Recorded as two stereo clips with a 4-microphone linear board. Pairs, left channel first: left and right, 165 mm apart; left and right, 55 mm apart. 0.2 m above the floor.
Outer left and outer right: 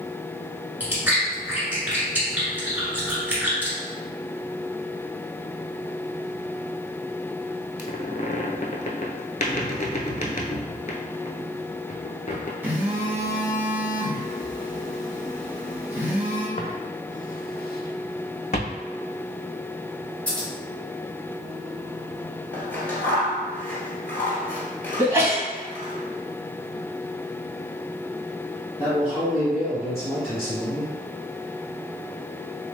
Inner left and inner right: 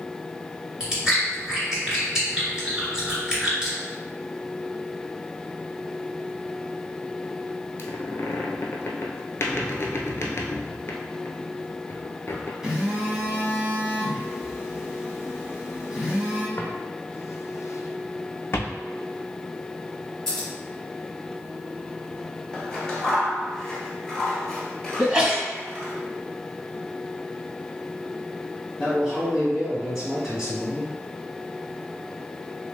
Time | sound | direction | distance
0.8 | chewing | 10° right (ahead or behind) | 1.4 m
7.8 | a squeak | 50° left (ahead or behind) | 0.6 m
12.6 | a phone buzzing | 10° right (ahead or behind) | 1.1 m
16.6 | footsteps | 35° left (ahead or behind) | 0.7 m
20.3 | scissors | 10° left (ahead or behind) | 1.6 m
22.5 | scissors | 10° left (ahead or behind) | 1.3 m
25.0 | a sneeze | 15° right (ahead or behind) | 1.0 m
28.8 | a man speaking | 15° right (ahead or behind) | 1.5 m